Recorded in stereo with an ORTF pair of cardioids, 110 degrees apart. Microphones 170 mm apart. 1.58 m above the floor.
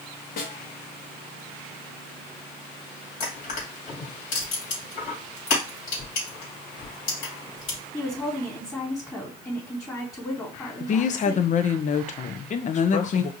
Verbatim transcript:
He was holding it inside his coat, and it contrived to wiggle partly. These had them ready in no time, and then the queen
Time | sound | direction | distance
0.4 | a snare drum | 55° left | 1.3 m
3.2 | crushing | 50° left | 2.5 m
7.9 | a woman speaking | 15° left | 3 m
10.8 | a woman speaking | 45° left | 0.6 m
12.2 | a man speaking | 45° left | 0.8 m